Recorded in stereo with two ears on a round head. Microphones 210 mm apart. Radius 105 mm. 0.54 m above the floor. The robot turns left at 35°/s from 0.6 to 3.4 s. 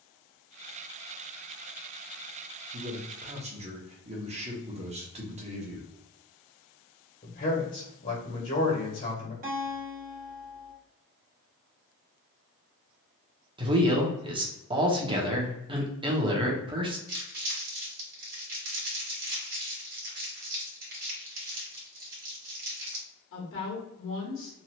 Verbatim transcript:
You were a passenger in the ship with us to Batavia. The parents, like the majority in South America. Leo is altogether an illiterate person. About once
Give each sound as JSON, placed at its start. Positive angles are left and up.
{"t": 2.7, "sound": "a man speaking", "side_deg": -40, "distance_m": 0.9}
{"t": 7.2, "sound": "a man speaking", "side_deg": 40, "distance_m": 1.6}
{"t": 9.4, "sound": "a guitar", "side_deg": -40, "distance_m": 1.4}
{"t": 13.6, "sound": "a man speaking", "side_deg": -20, "distance_m": 0.7}
{"t": 17.1, "sound": "crumpling", "side_deg": -40, "distance_m": 1.9}
{"t": 23.3, "sound": "a woman speaking", "side_deg": 60, "distance_m": 1.5}